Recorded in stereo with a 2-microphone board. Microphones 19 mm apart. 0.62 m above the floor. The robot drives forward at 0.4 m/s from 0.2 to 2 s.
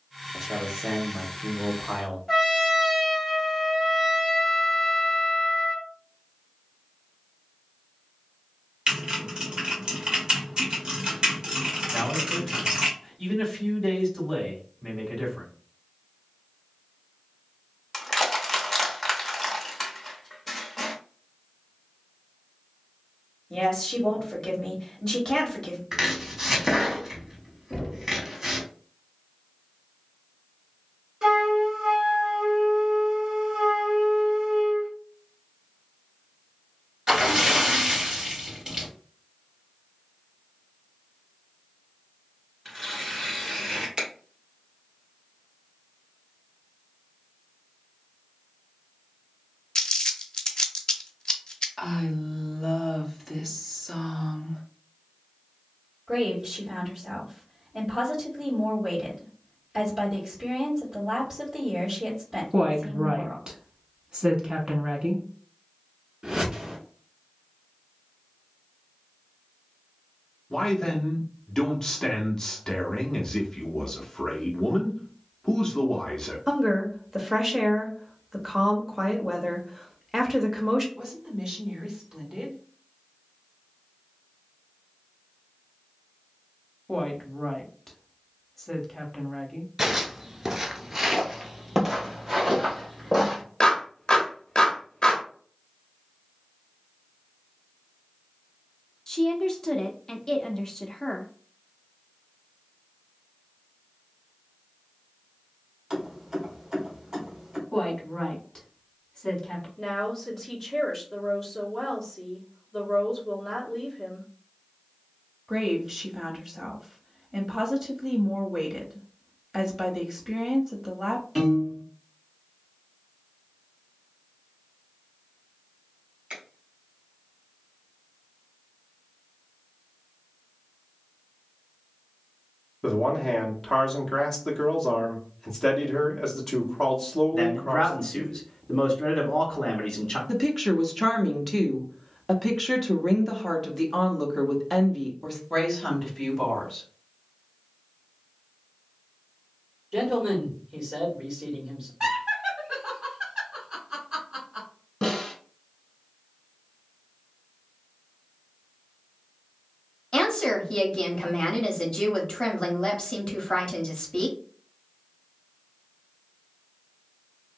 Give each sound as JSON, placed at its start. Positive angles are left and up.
{"t": 0.3, "sound": "a man speaking", "side_deg": -35, "distance_m": 1.1}
{"t": 2.3, "sound": "a trumpet", "side_deg": 10, "distance_m": 1.9}
{"t": 8.9, "sound": "typing on a keyboard", "side_deg": -50, "distance_m": 1.4}
{"t": 11.9, "sound": "a man speaking", "side_deg": 15, "distance_m": 2.0}
{"t": 17.9, "sound": "crushing", "side_deg": 10, "distance_m": 0.7}
{"t": 23.5, "sound": "a woman speaking", "side_deg": 40, "distance_m": 1.2}
{"t": 25.9, "sound": "chopping", "side_deg": -25, "distance_m": 1.1}
{"t": 27.7, "sound": "knocking", "side_deg": 45, "distance_m": 1.7}
{"t": 31.2, "sound": "a flute", "side_deg": -35, "distance_m": 1.8}
{"t": 37.1, "sound": "a splash", "side_deg": -25, "distance_m": 2.0}
{"t": 42.6, "sound": "tearing paper", "side_deg": 5, "distance_m": 1.9}
{"t": 44.0, "sound": "a finger snap", "side_deg": -35, "distance_m": 1.1}
{"t": 49.8, "sound": "crumpling", "side_deg": 50, "distance_m": 0.5}
{"t": 51.8, "sound": "a woman speaking", "side_deg": 0, "distance_m": 1.1}
{"t": 56.1, "sound": "a woman speaking", "side_deg": -20, "distance_m": 2.0}
{"t": 62.5, "sound": "a woman speaking", "side_deg": -50, "distance_m": 1.0}
{"t": 66.2, "sound": "a whoosh", "side_deg": -55, "distance_m": 1.6}
{"t": 70.5, "sound": "a man speaking", "side_deg": 25, "distance_m": 0.6}
{"t": 76.5, "sound": "a woman speaking", "side_deg": -20, "distance_m": 0.8}
{"t": 81.0, "sound": "a woman speaking", "side_deg": -35, "distance_m": 1.5}
{"t": 86.9, "sound": "a woman speaking", "side_deg": 10, "distance_m": 0.7}
{"t": 89.8, "sound": "footsteps", "side_deg": -20, "distance_m": 0.6}
{"t": 93.6, "sound": "a clap", "side_deg": 50, "distance_m": 0.8}
{"t": 99.1, "sound": "a woman speaking", "side_deg": 25, "distance_m": 0.6}
{"t": 105.9, "sound": "keys jangling", "side_deg": -30, "distance_m": 1.2}
{"t": 107.7, "sound": "a woman speaking", "side_deg": 40, "distance_m": 1.7}
{"t": 109.8, "sound": "a woman speaking", "side_deg": 10, "distance_m": 1.4}
{"t": 115.5, "sound": "a woman speaking", "side_deg": -20, "distance_m": 0.7}
{"t": 121.3, "sound": "a piano", "side_deg": -5, "distance_m": 1.7}
{"t": 126.3, "sound": "a finger snap", "side_deg": -60, "distance_m": 1.4}
{"t": 132.8, "sound": "a man speaking", "side_deg": 15, "distance_m": 0.8}
{"t": 137.3, "sound": "a man speaking", "side_deg": 50, "distance_m": 1.2}
{"t": 140.3, "sound": "a woman speaking", "side_deg": 0, "distance_m": 0.7}
{"t": 145.5, "sound": "a woman speaking", "side_deg": 30, "distance_m": 1.4}
{"t": 149.9, "sound": "a man speaking", "side_deg": -30, "distance_m": 1.8}
{"t": 152.0, "sound": "laughter", "side_deg": -45, "distance_m": 1.5}
{"t": 155.0, "sound": "a snare drum", "side_deg": 40, "distance_m": 1.9}
{"t": 160.1, "sound": "a woman speaking", "side_deg": 50, "distance_m": 0.9}